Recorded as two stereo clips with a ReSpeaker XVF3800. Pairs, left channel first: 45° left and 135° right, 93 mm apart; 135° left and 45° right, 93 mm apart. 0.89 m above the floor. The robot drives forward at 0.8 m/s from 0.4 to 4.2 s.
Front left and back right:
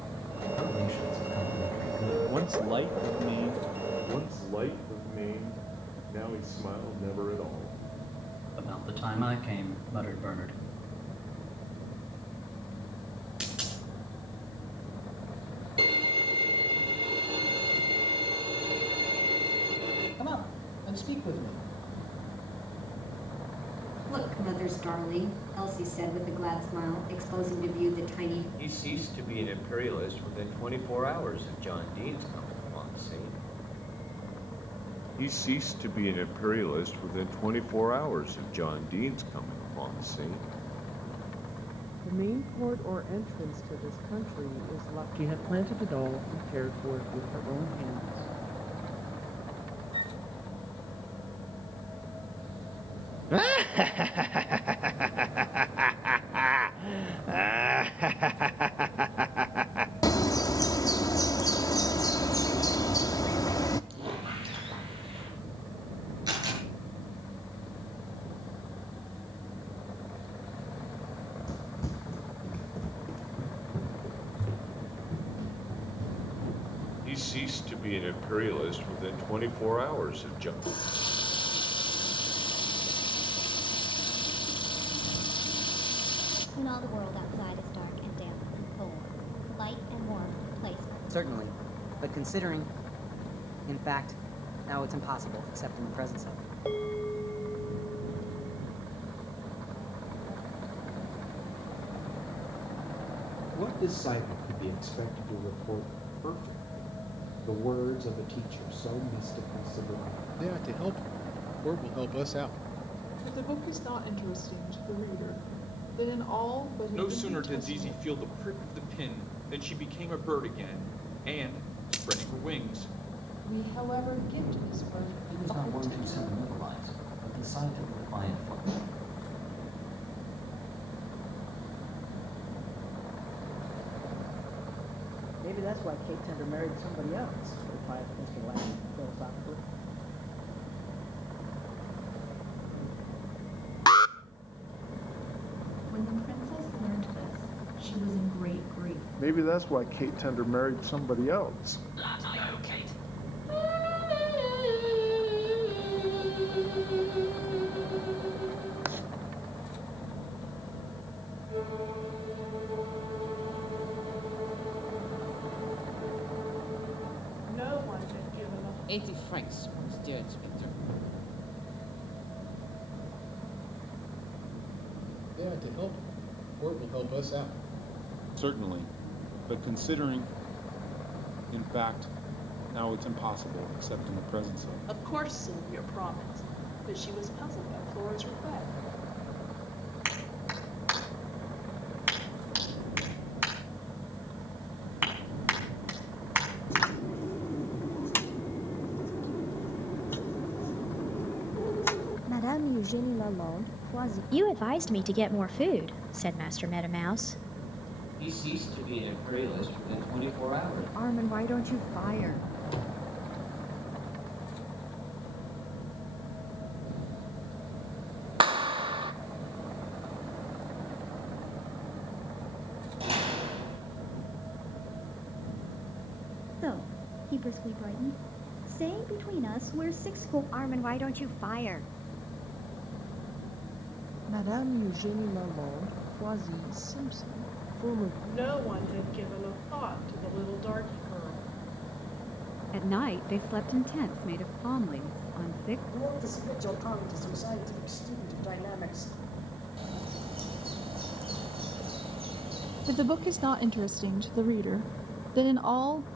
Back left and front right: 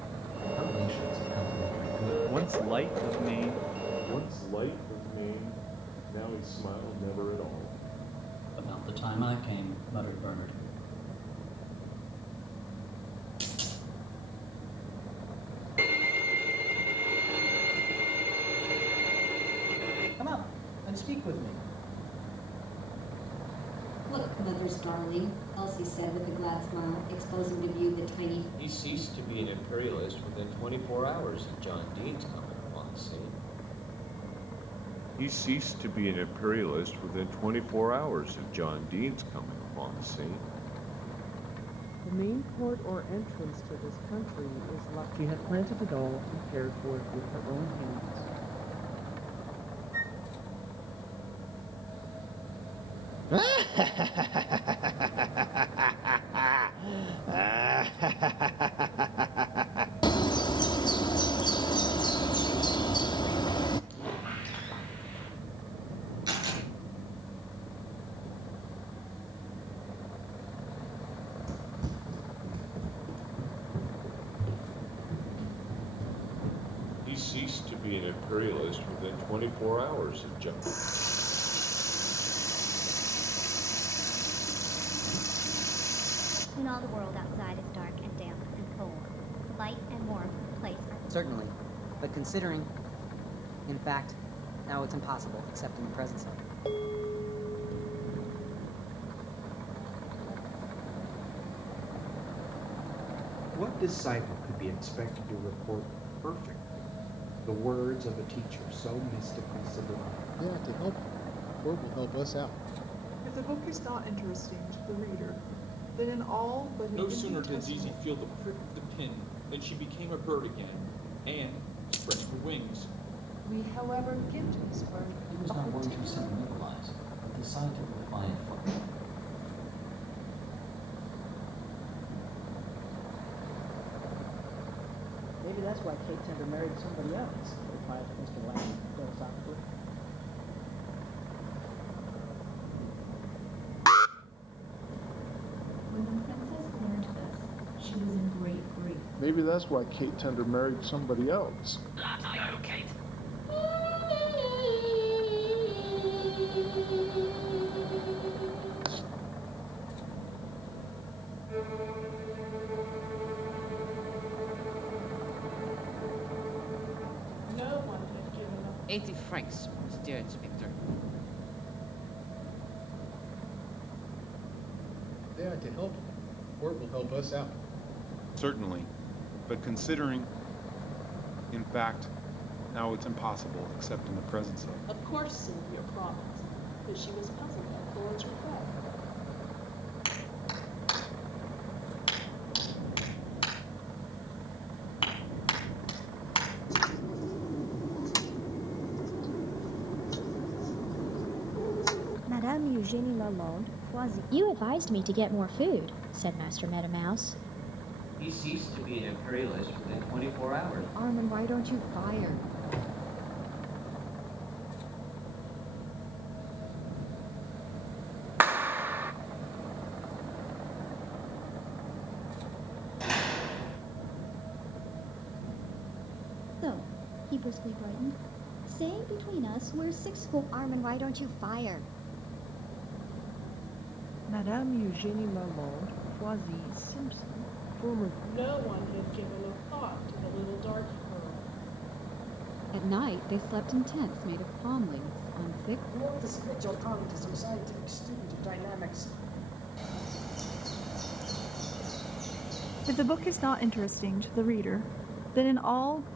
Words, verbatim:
I want to make sure it's complementary good. Once light with me, once light with me, now he smiled never at all. About the time I came, muttered Bernard. Come up and speak with me. Look, Mother Scarling, Elsie said with a glad smile, exposing to view the tiny... He ceased to be an imperialist within twenty-four hours of John Dean's coming upon the scene. He ceased to be an imperialist within twenty-four hours of John Dean's coming upon the scene. The main port or entrance to this country is lucky. She had planted it all and cared for it with her own hands. He ceased to be an imperialist within twenty-four hours of John. When all the world outside is dark and damp and cold, light and warmth replace it. Certainly, but considering, in fact, now it's impossible except in the presence of. What disciple could be expected to report perfectly the words of a teacher so mystically sublime? Yeah, to help you, or will help us out. If the book is not interesting to the reader, then in all but no sooner did Zizi feel the prick of the pin than she became a bird again, and, spreading her wings. We, however, give to this bird. He was not one to simply improvise, but decide to apply it fully. Maybe that's why Kate Tender married somebody else, replied Mister Lang philosophically. When the princess learned this, she was in great grief. Maybe that's why Kate Tender married somebody else. Glad to know, Kate. Eighty francs, dear Inspector. They are to help you, or it will help us out. Certainly, but considering, in fact, now it's impossible except in the presence of. Of course, Sylvia promised, but she was puzzled by Flora's reply. Madame Eugénie Lalonde, Poisy. You advised me to get more food, said Master Meadow-Mouse. He ceased to be an imperialist within twenty-four hours. Armand, why don't you fire? So, he briskly brightened. Staying between us, we're six foot. Armand, why don't you fire? Madame Eugénie Lalonde, Poisy Simpson, former... No one had given a thought to the little dark girl. At night, they slept in tents made of palm leaves on thick... You want to submit your tongue to some scientific student of dynamics. If the book is not interesting to the reader, then in all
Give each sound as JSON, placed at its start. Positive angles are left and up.
{"t": 0.5, "sound": "a man speaking", "azimuth_deg": -15, "distance_m": 8.5}
{"t": 2.3, "sound": "a man speaking", "azimuth_deg": -95, "distance_m": 0.8}
{"t": 4.1, "sound": "a man speaking", "azimuth_deg": 165, "distance_m": 3.0}
{"t": 8.6, "sound": "a man speaking", "azimuth_deg": 150, "distance_m": 5.5}
{"t": 13.4, "sound": "a dropped coin", "azimuth_deg": -50, "distance_m": 6.0}
{"t": 15.8, "sound": "a violin", "azimuth_deg": -115, "distance_m": 3.0}
{"t": 20.2, "sound": "a man speaking", "azimuth_deg": 15, "distance_m": 6.0}
{"t": 24.1, "sound": "a woman speaking", "azimuth_deg": 155, "distance_m": 8.5}
{"t": 28.6, "sound": "a man speaking", "azimuth_deg": 115, "distance_m": 4.0}
{"t": 35.2, "sound": "a man speaking", "azimuth_deg": 0, "distance_m": 1.2}
{"t": 42.0, "sound": "a woman speaking", "azimuth_deg": 180, "distance_m": 0.5}
{"t": 45.1, "sound": "a woman speaking", "azimuth_deg": -80, "distance_m": 1.0}
{"t": 49.9, "sound": "a flute", "azimuth_deg": -110, "distance_m": 0.5}
{"t": 53.3, "sound": "laughter", "azimuth_deg": -60, "distance_m": 0.5}
{"t": 60.0, "sound": "a bird", "azimuth_deg": 95, "distance_m": 0.8}
{"t": 63.9, "sound": "a squeak", "azimuth_deg": -150, "distance_m": 6.5}
{"t": 66.3, "sound": "a camera shutter", "azimuth_deg": -90, "distance_m": 10.0}
{"t": 71.1, "sound": "running footsteps", "azimuth_deg": 15, "distance_m": 2.5}
{"t": 77.0, "sound": "a man speaking", "azimuth_deg": -45, "distance_m": 3.0}
{"t": 80.6, "sound": "a running tap", "azimuth_deg": 75, "distance_m": 0.9}
{"t": 86.6, "sound": "a woman speaking", "azimuth_deg": 25, "distance_m": 1.8}
{"t": 91.1, "sound": "a man speaking", "azimuth_deg": -85, "distance_m": 1.3}
{"t": 96.7, "sound": "a bell", "azimuth_deg": 115, "distance_m": 1.5}
{"t": 103.5, "sound": "a man speaking", "azimuth_deg": 50, "distance_m": 2.0}
{"t": 110.4, "sound": "a man speaking", "azimuth_deg": 140, "distance_m": 0.6}
{"t": 113.2, "sound": "a woman speaking", "azimuth_deg": 10, "distance_m": 2.5}
{"t": 116.9, "sound": "a man speaking", "azimuth_deg": -55, "distance_m": 2.5}
{"t": 121.9, "sound": "a dropped coin", "azimuth_deg": 145, "distance_m": 1.1}
{"t": 123.4, "sound": "a woman speaking", "azimuth_deg": 10, "distance_m": 4.5}
{"t": 125.3, "sound": "a man speaking", "azimuth_deg": -70, "distance_m": 6.0}
{"t": 128.7, "sound": "a snare drum", "azimuth_deg": -140, "distance_m": 9.0}
{"t": 135.4, "sound": "a man speaking", "azimuth_deg": -80, "distance_m": 1.6}
{"t": 138.6, "sound": "a snare drum", "azimuth_deg": -160, "distance_m": 7.5}
{"t": 143.9, "sound": "an alarm", "azimuth_deg": 85, "distance_m": 0.6}
{"t": 145.9, "sound": "a woman speaking", "azimuth_deg": -50, "distance_m": 8.0}
{"t": 149.2, "sound": "a man speaking", "azimuth_deg": 105, "distance_m": 1.0}
{"t": 152.0, "sound": "whispering", "azimuth_deg": 20, "distance_m": 1.0}
{"t": 153.5, "sound": "singing", "azimuth_deg": 155, "distance_m": 6.0}
{"t": 158.8, "sound": "writing", "azimuth_deg": -70, "distance_m": 0.6}
{"t": 161.5, "sound": "a violin", "azimuth_deg": -120, "distance_m": 8.0}
{"t": 167.4, "sound": "a woman speaking", "azimuth_deg": -70, "distance_m": 5.5}
{"t": 168.9, "sound": "a man speaking", "azimuth_deg": 55, "distance_m": 1.5}
{"t": 175.3, "sound": "a man speaking", "azimuth_deg": -125, "distance_m": 3.5}
{"t": 178.4, "sound": "a man speaking", "azimuth_deg": -145, "distance_m": 1.0}
{"t": 184.9, "sound": "a woman speaking", "azimuth_deg": 135, "distance_m": 2.5}
{"t": 190.1, "sound": "a clap", "azimuth_deg": 160, "distance_m": 6.5}
{"t": 196.7, "sound": "a pop", "azimuth_deg": 100, "distance_m": 0.5}
{"t": 202.3, "sound": "a woman speaking", "azimuth_deg": 5, "distance_m": 0.5}
{"t": 204.3, "sound": "a woman speaking", "azimuth_deg": -40, "distance_m": 0.7}
{"t": 208.2, "sound": "a man speaking", "azimuth_deg": -120, "distance_m": 6.5}
{"t": 210.9, "sound": "a woman speaking", "azimuth_deg": -15, "distance_m": 0.8}
{"t": 212.7, "sound": "a door slam", "azimuth_deg": 60, "distance_m": 2.5}
{"t": 218.4, "sound": "a clap", "azimuth_deg": -115, "distance_m": 1.3}
{"t": 223.0, "sound": "a door slam", "azimuth_deg": -145, "distance_m": 5.0}
{"t": 226.6, "sound": "a woman speaking", "azimuth_deg": -70, "distance_m": 1.7}
{"t": 230.5, "sound": "a woman speaking", "azimuth_deg": -20, "distance_m": 0.6}
{"t": 234.3, "sound": "a woman speaking", "azimuth_deg": -165, "distance_m": 0.9}
{"t": 238.2, "sound": "a woman speaking", "azimuth_deg": 125, "distance_m": 4.0}
{"t": 242.7, "sound": "a woman speaking", "azimuth_deg": -25, "distance_m": 0.6}
{"t": 245.9, "sound": "a man speaking", "azimuth_deg": 0, "distance_m": 5.5}
{"t": 249.8, "sound": "a bird", "azimuth_deg": -140, "distance_m": 2.5}
{"t": 252.9, "sound": "a woman speaking", "azimuth_deg": -160, "distance_m": 0.5}